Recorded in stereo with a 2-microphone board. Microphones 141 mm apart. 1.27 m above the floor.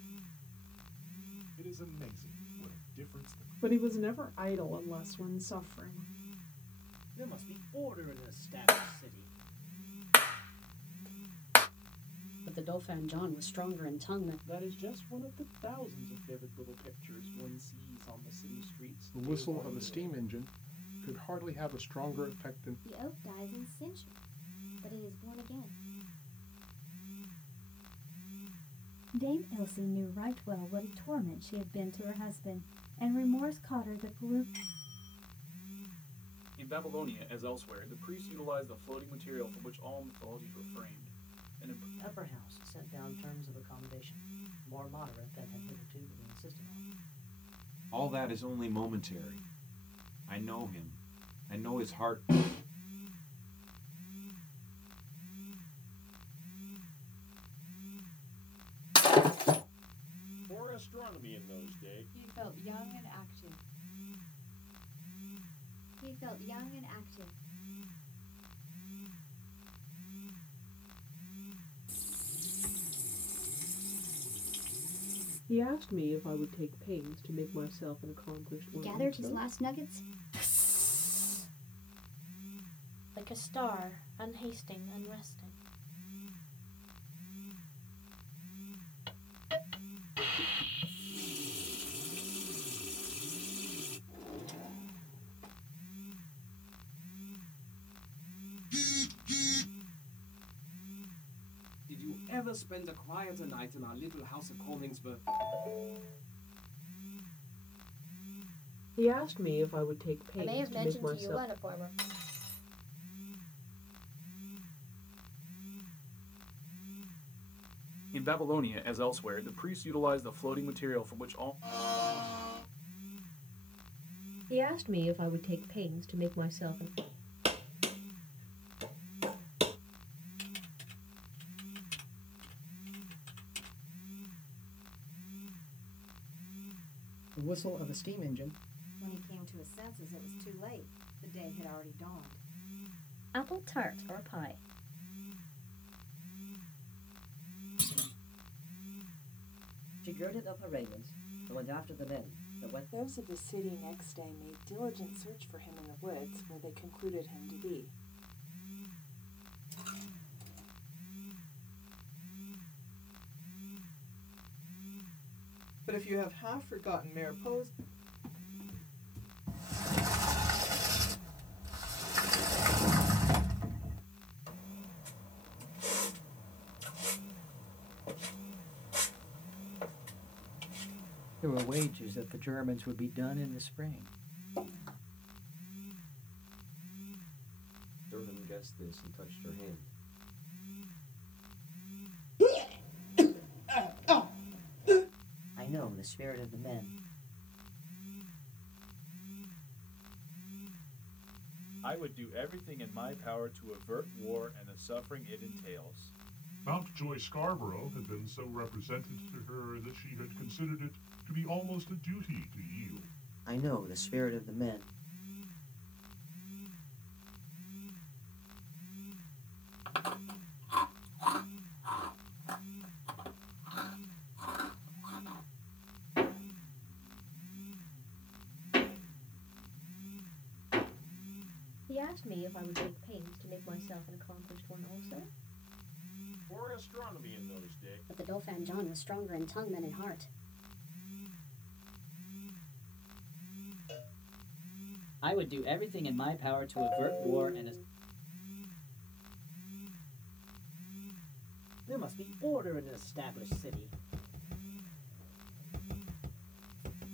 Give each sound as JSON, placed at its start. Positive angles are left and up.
{"t": 1.6, "sound": "a man speaking", "side_deg": 50, "distance_m": 1.9}
{"t": 3.6, "sound": "a woman speaking", "side_deg": 20, "distance_m": 0.8}
{"t": 7.2, "sound": "a man speaking", "side_deg": 80, "distance_m": 1.1}
{"t": 8.7, "sound": "a clap", "side_deg": 15, "distance_m": 0.6}
{"t": 12.5, "sound": "a woman speaking", "side_deg": 60, "distance_m": 1.4}
{"t": 14.4, "sound": "a woman speaking", "side_deg": 45, "distance_m": 1.5}
{"t": 19.1, "sound": "a man speaking", "side_deg": 10, "distance_m": 0.8}
{"t": 22.9, "sound": "a woman speaking", "side_deg": 30, "distance_m": 0.6}
{"t": 29.1, "sound": "a woman speaking", "side_deg": 35, "distance_m": 1.4}
{"t": 34.5, "sound": "a bell", "side_deg": 55, "distance_m": 1.5}
{"t": 36.6, "sound": "a man speaking", "side_deg": 50, "distance_m": 1.6}
{"t": 42.0, "sound": "a man speaking", "side_deg": 50, "distance_m": 1.8}
{"t": 47.9, "sound": "a man speaking", "side_deg": -10, "distance_m": 0.6}
{"t": 52.3, "sound": "a snare drum", "side_deg": 85, "distance_m": 1.6}
{"t": 59.0, "sound": "breaking glass", "side_deg": 35, "distance_m": 1.5}
{"t": 60.5, "sound": "a man speaking", "side_deg": 60, "distance_m": 0.8}
{"t": 62.1, "sound": "a woman speaking", "side_deg": 50, "distance_m": 1.2}
{"t": 66.0, "sound": "a woman speaking", "side_deg": 70, "distance_m": 1.4}
{"t": 71.9, "sound": "a running tap", "side_deg": 40, "distance_m": 1.5}
{"t": 75.5, "sound": "a woman speaking", "side_deg": 35, "distance_m": 1.3}
{"t": 78.7, "sound": "a woman speaking", "side_deg": 75, "distance_m": 1.1}
{"t": 80.3, "sound": "a hiss", "side_deg": 30, "distance_m": 1.5}
{"t": 83.2, "sound": "a woman speaking", "side_deg": 30, "distance_m": 1.0}
{"t": 89.1, "sound": "a hiss", "side_deg": -10, "distance_m": 1.1}
{"t": 90.9, "sound": "a running tap", "side_deg": 45, "distance_m": 1.6}
{"t": 94.1, "sound": "a drawer", "side_deg": 55, "distance_m": 1.3}
{"t": 98.7, "sound": "a phone buzzing", "side_deg": 80, "distance_m": 1.7}
{"t": 101.9, "sound": "a man speaking", "side_deg": 65, "distance_m": 1.0}
{"t": 105.3, "sound": "a ringtone", "side_deg": 20, "distance_m": 1.1}
{"t": 109.0, "sound": "a woman speaking", "side_deg": 30, "distance_m": 0.7}
{"t": 110.4, "sound": "a woman speaking", "side_deg": -30, "distance_m": 0.6}
{"t": 112.0, "sound": "cutlery clinking", "side_deg": 25, "distance_m": 0.7}
{"t": 118.1, "sound": "a man speaking", "side_deg": 20, "distance_m": 0.6}
{"t": 121.6, "sound": "a blender", "side_deg": 45, "distance_m": 2.0}
{"t": 124.5, "sound": "a woman speaking", "side_deg": -75, "distance_m": 0.6}
{"t": 127.0, "sound": "hammering", "side_deg": -45, "distance_m": 0.5}
{"t": 130.4, "sound": "typing on a keyboard", "side_deg": 60, "distance_m": 1.4}
{"t": 137.4, "sound": "a man speaking", "side_deg": 65, "distance_m": 0.7}
{"t": 139.0, "sound": "a woman speaking", "side_deg": 70, "distance_m": 1.4}
{"t": 143.3, "sound": "a woman speaking", "side_deg": 10, "distance_m": 0.9}
{"t": 147.8, "sound": "a clunk", "side_deg": 35, "distance_m": 1.1}
{"t": 150.0, "sound": "a man speaking", "side_deg": 75, "distance_m": 0.9}
{"t": 152.9, "sound": "a woman speaking", "side_deg": 35, "distance_m": 0.9}
{"t": 159.7, "sound": "a dropped coin", "side_deg": -40, "distance_m": 1.0}
{"t": 165.9, "sound": "a woman speaking", "side_deg": 65, "distance_m": 1.6}
{"t": 167.8, "sound": "a cupboard door", "side_deg": 0, "distance_m": 0.7}
{"t": 169.5, "sound": "a sliding door", "side_deg": -25, "distance_m": 0.7}
{"t": 174.5, "sound": "a squeak", "side_deg": 55, "distance_m": 1.6}
{"t": 181.4, "sound": "a man speaking", "side_deg": -10, "distance_m": 0.6}
{"t": 184.6, "sound": "dripping", "side_deg": 35, "distance_m": 0.9}
{"t": 188.1, "sound": "a man speaking", "side_deg": 20, "distance_m": 0.9}
{"t": 192.4, "sound": "a shout", "side_deg": 60, "distance_m": 0.9}
{"t": 195.6, "sound": "a man speaking", "side_deg": 25, "distance_m": 1.2}
{"t": 201.8, "sound": "a man speaking", "side_deg": 15, "distance_m": 0.7}
{"t": 206.6, "sound": "a man speaking", "side_deg": 75, "distance_m": 2.0}
{"t": 213.5, "sound": "a man speaking", "side_deg": 20, "distance_m": 0.8}
{"t": 219.8, "sound": "chewing", "side_deg": 45, "distance_m": 1.0}
{"t": 226.2, "sound": "hammering", "side_deg": 35, "distance_m": 1.7}
{"t": 231.9, "sound": "a woman speaking", "side_deg": 65, "distance_m": 1.2}
{"t": 236.5, "sound": "a man speaking", "side_deg": 20, "distance_m": 1.2}
{"t": 238.1, "sound": "a woman speaking", "side_deg": 70, "distance_m": 1.5}
{"t": 243.9, "sound": "a cowbell", "side_deg": 45, "distance_m": 0.9}
{"t": 245.2, "sound": "a man speaking", "side_deg": 40, "distance_m": 0.7}
{"t": 246.8, "sound": "a ringtone", "side_deg": 50, "distance_m": 1.6}
{"t": 251.9, "sound": "a man speaking", "side_deg": 50, "distance_m": 1.5}
{"t": 253.5, "sound": "tapping", "side_deg": -70, "distance_m": 0.5}